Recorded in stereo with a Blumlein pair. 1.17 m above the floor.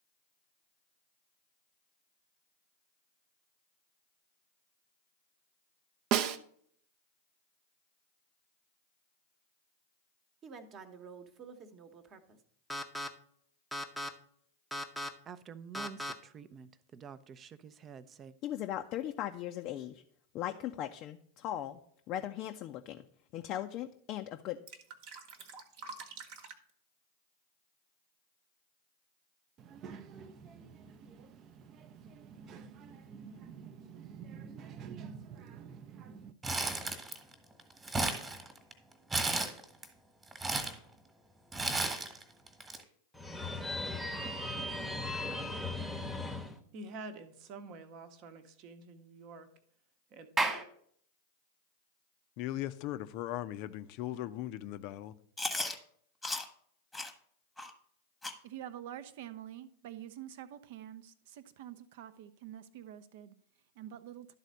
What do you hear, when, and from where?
6.1 s a snare drum: 40° right, 0.6 m
10.4 s a woman speaking: 30° right, 1.0 m
12.7 s an alarm: 5° right, 0.7 m
15.2 s a woman speaking: 30° right, 0.5 m
18.4 s a woman speaking: 35° left, 0.5 m
24.7 s dripping: 45° right, 1.1 m
29.6 s a child speaking: 35° right, 0.6 m
36.4 s crumpling: 20° right, 1.4 m
43.1 s a phone ringing: straight ahead, 1.0 m
46.7 s a woman speaking: 40° right, 0.9 m
50.4 s a clap: 15° right, 1.5 m
52.4 s a man speaking: 45° left, 0.5 m
55.4 s chewing: 5° left, 1.1 m
58.4 s a woman speaking: 50° right, 0.6 m